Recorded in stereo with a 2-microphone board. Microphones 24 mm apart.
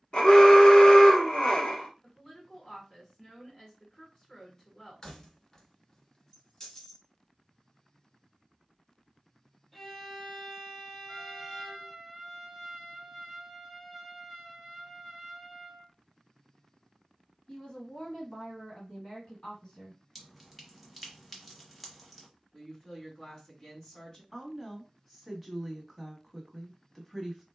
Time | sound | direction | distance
0.1 | an alarm | 40° left (ahead or behind) | 1.2 m
2.0 | a woman speaking | 20° left (ahead or behind) | 1.3 m
5.0 | keys jangling | 25° left (ahead or behind) | 1.3 m
9.7 | a violin | 5° left (ahead or behind) | 0.8 m
11.1 | a trumpet | 5° left (ahead or behind) | 0.7 m
17.5 | a woman speaking | 40° left (ahead or behind) | 2.0 m
20.1 | dripping | centre (ahead or behind) | 1.2 m
22.5 | a woman speaking | 30° left (ahead or behind) | 1.9 m
24.3 | a woman speaking | 10° left (ahead or behind) | 1.1 m